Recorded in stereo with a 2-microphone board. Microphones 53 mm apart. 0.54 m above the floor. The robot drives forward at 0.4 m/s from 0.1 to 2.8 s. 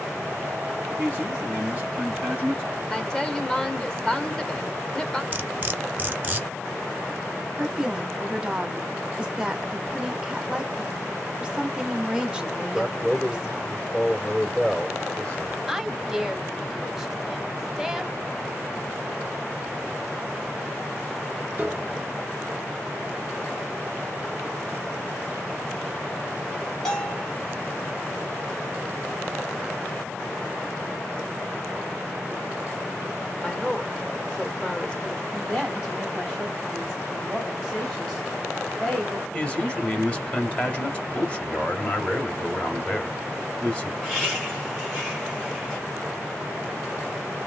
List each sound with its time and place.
1.0 s a man speaking: 25° right (ahead or behind), 1.7 m; by 2.8 s 20° right (ahead or behind), 2.5 m
2.9 s a woman speaking: 15° left (ahead or behind), 0.9 m
5.3 s cutlery clinking: 30° right (ahead or behind), 0.8 m
7.6 s a woman speaking: 20° right (ahead or behind), 0.7 m
12.7 s a man speaking: 25° left (ahead or behind), 1.7 m
15.7 s a woman speaking: 10° right (ahead or behind), 0.7 m
21.6 s a piano: 30° right (ahead or behind), 0.9 m
26.9 s a bell: 5° left (ahead or behind), 2.5 m
33.4 s a woman speaking: 15° left (ahead or behind), 0.9 m
35.3 s a woman speaking: 5° right (ahead or behind), 2.5 m
39.3 s a man speaking: 20° left (ahead or behind), 1.1 m
44.0 s laughter: 5° left (ahead or behind), 1.6 m